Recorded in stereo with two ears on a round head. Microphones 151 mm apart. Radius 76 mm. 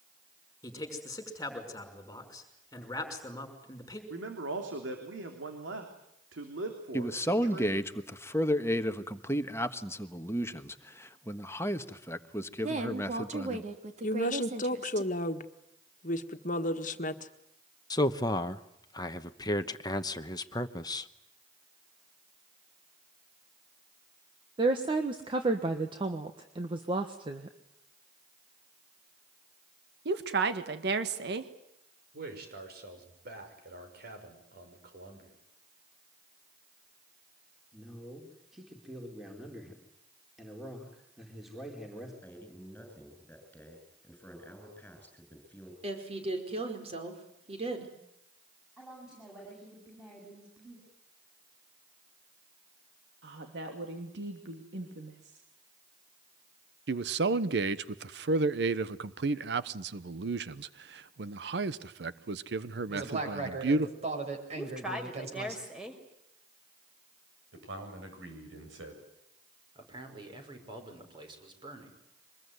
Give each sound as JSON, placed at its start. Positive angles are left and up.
{"t": 0.6, "sound": "a man speaking", "side_deg": 20, "distance_m": 6.0}
{"t": 4.1, "sound": "a man speaking", "side_deg": -85, "distance_m": 3.0}
{"t": 6.9, "sound": "a man speaking", "side_deg": 15, "distance_m": 1.3}
{"t": 12.6, "sound": "a woman speaking", "side_deg": -45, "distance_m": 3.0}
{"t": 14.0, "sound": "a woman speaking", "side_deg": 50, "distance_m": 1.7}
{"t": 17.9, "sound": "a man speaking", "side_deg": 25, "distance_m": 1.0}
{"t": 24.6, "sound": "a woman speaking", "side_deg": -30, "distance_m": 1.5}
{"t": 30.1, "sound": "a woman speaking", "side_deg": -70, "distance_m": 1.7}
{"t": 32.1, "sound": "a man speaking", "side_deg": -65, "distance_m": 6.0}
{"t": 37.7, "sound": "a man speaking", "side_deg": 0, "distance_m": 4.0}
{"t": 42.2, "sound": "a man speaking", "side_deg": 10, "distance_m": 7.5}
{"t": 45.8, "sound": "a woman speaking", "side_deg": -35, "distance_m": 5.0}
{"t": 48.8, "sound": "a woman speaking", "side_deg": -5, "distance_m": 9.0}
{"t": 53.2, "sound": "a woman speaking", "side_deg": -75, "distance_m": 3.0}
{"t": 56.9, "sound": "a man speaking", "side_deg": -70, "distance_m": 1.1}
{"t": 62.9, "sound": "a man speaking", "side_deg": -40, "distance_m": 6.0}
{"t": 64.5, "sound": "a woman speaking", "side_deg": -5, "distance_m": 5.0}
{"t": 67.5, "sound": "a man speaking", "side_deg": -85, "distance_m": 8.0}
{"t": 69.8, "sound": "a man speaking", "side_deg": -30, "distance_m": 5.5}